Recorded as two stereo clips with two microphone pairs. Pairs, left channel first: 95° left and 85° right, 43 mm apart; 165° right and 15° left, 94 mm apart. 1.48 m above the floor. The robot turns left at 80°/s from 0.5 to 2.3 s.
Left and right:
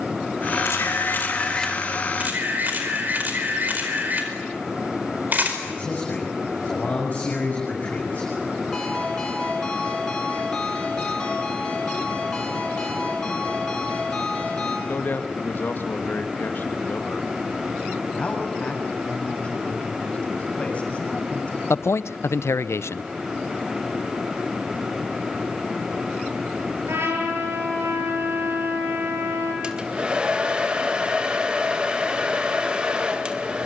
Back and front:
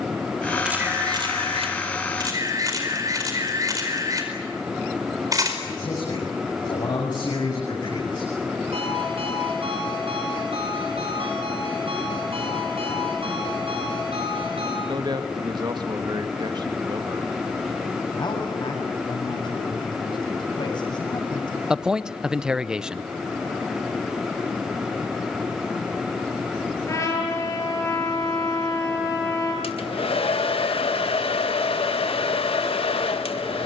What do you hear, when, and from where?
0.7 s a camera shutter: 95° left, 4.5 m; by 5.5 s 35° right, 4.5 m
5.6 s a man speaking: 160° left, 7.5 m
8.7 s a ringtone: 20° left, 8 m
14.9 s a man speaking: 55° left, 2 m
18.2 s a man speaking: 160° left, 8 m
21.7 s a man speaking: 100° left, 0.8 m
26.9 s a trumpet: 105° right, 8.5 m
29.6 s a hair dryer: 150° right, 2 m